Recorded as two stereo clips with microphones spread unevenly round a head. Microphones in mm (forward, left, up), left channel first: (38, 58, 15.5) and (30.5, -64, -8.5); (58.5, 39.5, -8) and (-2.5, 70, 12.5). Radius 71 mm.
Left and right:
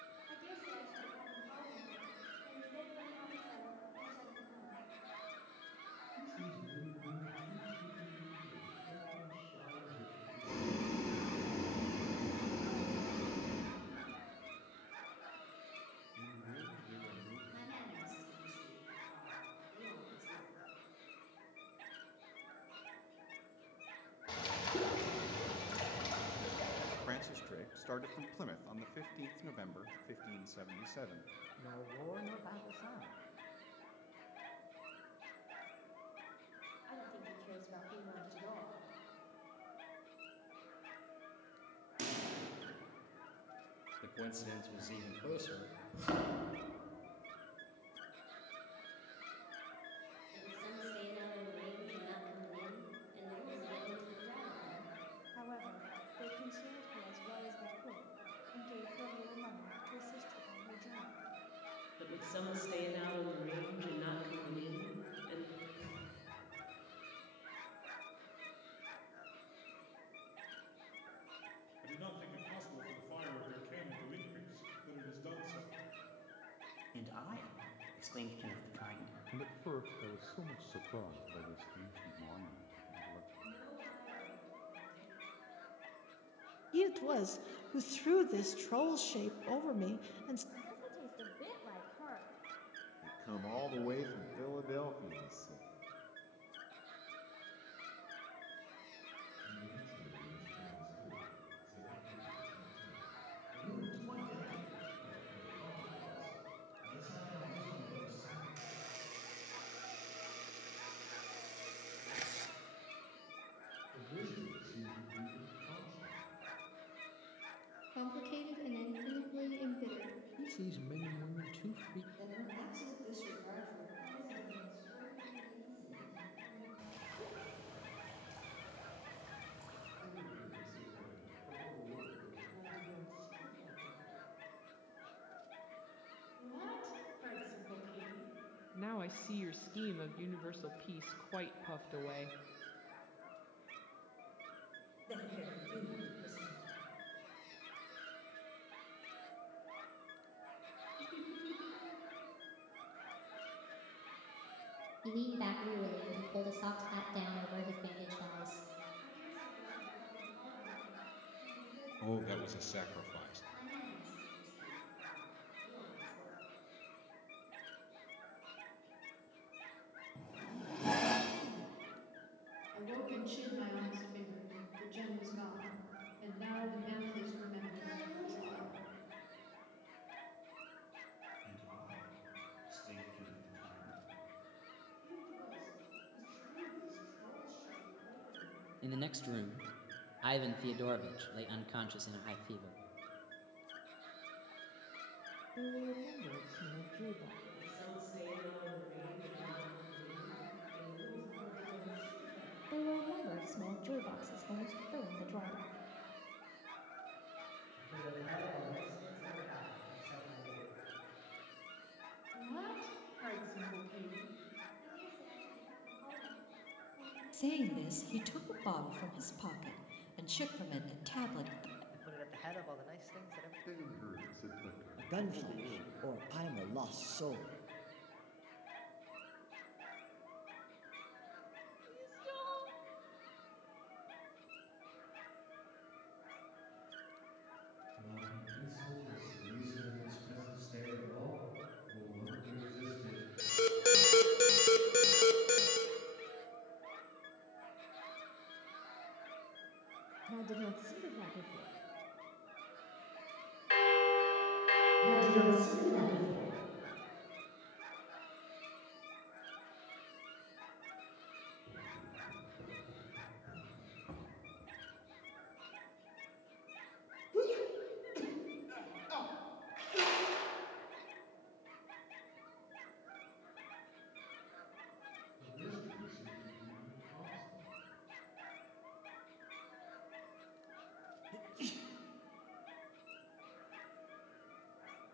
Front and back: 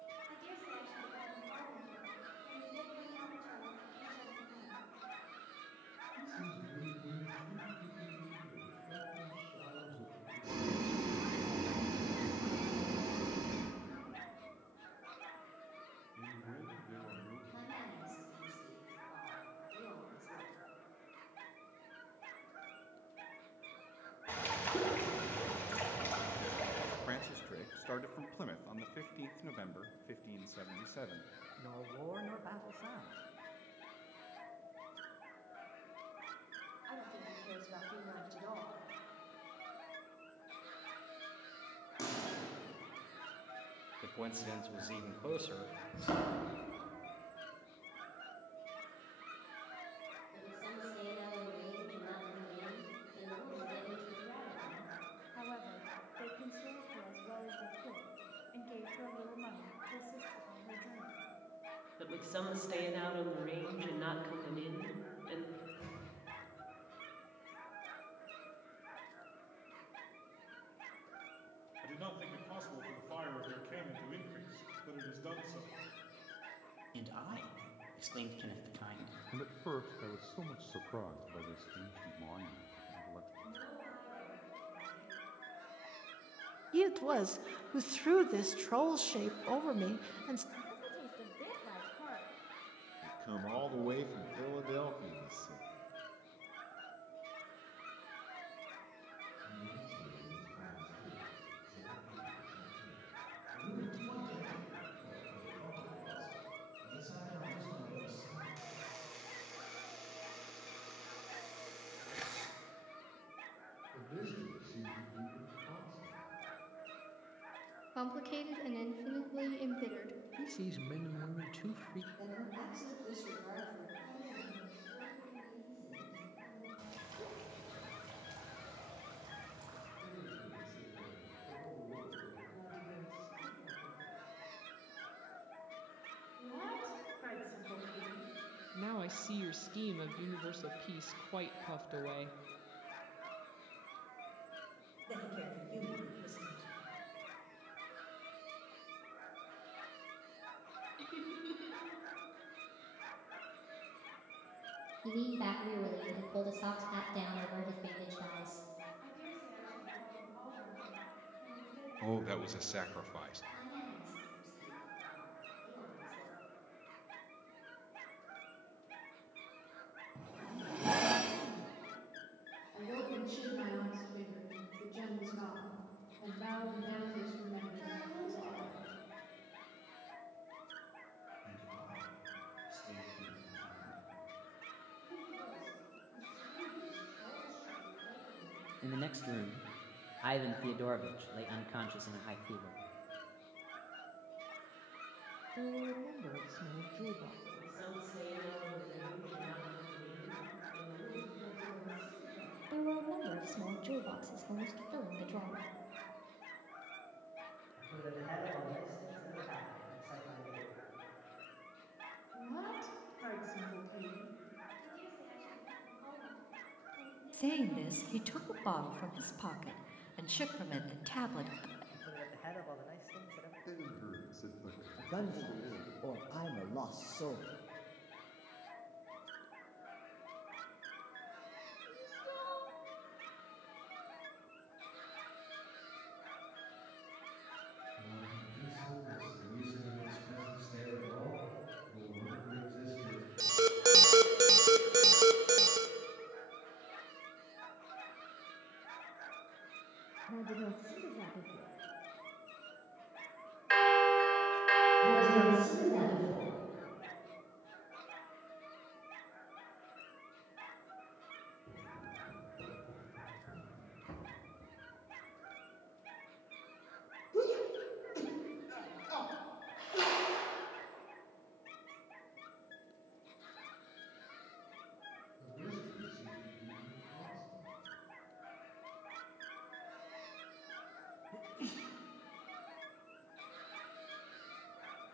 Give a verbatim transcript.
It is actually quite empowering when you get to help solve each other problem. That sounds great. You know, I have to be reflecting shower routines. Mm-hmm. Mm-hmm. Bananas, you say. Wow, they always do. Francis Drake started from Plymouth on the fifteenth of November, fifteen seventy-seven. Nor war nor battle found. I don't think he cares about females at all. The coincidence was even closer. Did some stay out in the rain and not in the wind, and the woman get into the caravan? However, they consoled her as well as they could, and gave her a little money to assist her on her journey. But with some staying out on the range and not coming in, and I did not think it possible for the fire of your cannon to increase, but it has done so. And I, exclaimed Kenneth the Kind. And at first I was so much surprised by this ancient monument and what... No, I won't, Benedict. He it was who threw this troll shape over me and... It doesn't taste a bit like her. They come all the way from Philadelphia, you say. And the answer is almost here, seventy-three percent true. We moved one decade ago, or they thought it was, and it's happening on just on the other side of it. The mystery seems even impossible. Complicated and infinitely embittered. He sees men and women too frequently. And her absolute disregard for equality and her extraordinary easiness in finding I didn't think the secret of overlooked had to go quite that far. What? Cried simple Katie. Now I see your scheme of universal peace quite puffed away. That he cared for you was not. He leaned back wearily and pulled a soft hat down over his bandaged eyes. I dare say I should have helped him fall one day, and instead he... Oh, that was a sacrifice. Bananas, you see, are. They always were. I woke and chewed my aunt's fingers. The gem was gone, and now the amethyst remembers who I am. And I, exclaimed Kenneth the Kind. He it was who threw this troll-shape over me. In the next room, Ivan Theodorovitch lay unconscious in a high fever. There were a number of small jewel boxes. But with some staying out on the range and not coming in, and the woman... But uh, sit down. There were a number of small jewel boxes almost filling the drawer. I put it at the head of all the nice things that ever happened, except my baby. What? Cried simple Katie. I dare say I should be quite empowering when you get... Saying this, he took a bottle from his pocket and shook from it a tablet. I put it at the head of all the nice things that ever... Haven't heard since my... Gunflash, or I'm a lost soul. Please don't. Not the peaceful, is the reason of its presence there at all? No longer existed. I did not see that before. I did not see that before. The mystery seems even impossible.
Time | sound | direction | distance
0.3 | a woman speaking | 165° right | 3.5 m
6.2 | a man speaking | straight behind | 4 m
10.4 | boiling | 155° left | 1.5 m
16.2 | a man speaking | 100° right | 1.2 m
17.5 | a woman speaking | 80° right | 3 m
24.3 | a bird | 30° left | 3 m
27.1 | a man speaking | 15° left | 0.7 m
31.6 | a man speaking | 125° left | 0.8 m
36.9 | a woman speaking | 140° left | 2.0 m
42.0 | a pop | 80° right | 1.9 m
44.0 | a man speaking | 80° left | 1.3 m
45.9 | a thud | 20° right | 5 m
50.3 | a woman speaking | 65° right | 3 m
55.4 | a woman speaking | 20° left | 1.7 m
62.0 | a woman speaking | 80° left | 2.5 m
65.5 | a microwave | 85° right | 5.5 m
71.8 | a man speaking | 85° left | 1.5 m
76.9 | a man speaking | 165° left | 1.1 m
79.3 | a man speaking | 40° left | 0.6 m
83.4 | a woman speaking | 100° right | 6 m
86.7 | a woman speaking | 65° left | 0.6 m
90.5 | a woman speaking | 20° left | 0.8 m
93.0 | a man speaking | 160° left | 0.8 m
99.4 | a man speaking | 110° right | 6 m
103.5 | a man speaking | 170° right | 5.5 m
108.6 | a buzzer | 130° right | 0.8 m
113.9 | a man speaking | 125° right | 3.5 m
118.0 | a woman speaking | 60° left | 1.7 m
120.4 | a man speaking | 45° left | 0.8 m
122.2 | a woman speaking | 145° right | 2 m
124.0 | a woman speaking | 55° right | 6 m
126.8 | a bird | straight behind | 3 m
130.0 | a man speaking | 15° right | 4.5 m
132.5 | a woman speaking | 55° right | 3 m
136.4 | a woman speaking | 40° left | 3 m
138.7 | a woman speaking | 170° left | 0.6 m
145.1 | a woman speaking | 175° right | 3.5 m
151.0 | laughter | 50° left | 2.5 m
155.0 | a woman speaking | 140° right | 1.2 m
159.0 | a woman speaking | 105° right | 6 m
162.0 | a man speaking | 60° left | 0.9 m
163.5 | a woman speaking | 45° right | 6.5 m
170.2 | a zipper | 145° left | 0.9 m
172.7 | a woman speaking | 80° right | 3 m
177.7 | a child speaking | 125° right | 5.5 m
181.4 | a man speaking | 40° right | 6.5 m
185.0 | a woman speaking | 100° right | 4 m
188.8 | a man speaking | 125° right | 0.6 m
195.6 | a woman speaking | 145° left | 0.8 m
197.4 | a woman speaking | 105° right | 5.5 m
201.3 | a woman speaking | 40° right | 4.5 m
202.7 | a woman speaking | 160° left | 1.4 m
207.8 | a man speaking | 100° right | 6.5 m
212.3 | a woman speaking | 5° left | 2 m
214.8 | a woman speaking | 160° right | 4 m
217.3 | a woman speaking | 40° left | 1.1 m
221.9 | a man speaking | 10° right | 0.9 m
223.7 | a man speaking | 10° left | 1.5 m
225.0 | a man speaking | 70° right | 0.7 m
231.9 | crying | 5° left | 0.8 m
238.0 | a man speaking | 100° right | 7 m
243.4 | an alarm | 115° left | 0.8 m
250.3 | a woman speaking | 45° right | 0.9 m
253.7 | a bell | 45° left | 1.0 m
255.0 | a woman speaking | 115° right | 5.5 m
261.7 | footsteps | 80° right | 4 m
267.3 | a shout | 15° left | 3 m
269.8 | a splash | 70° right | 3.5 m
275.4 | a man speaking | 45° right | 7 m
281.3 | a sneeze | 85° right | 1.2 m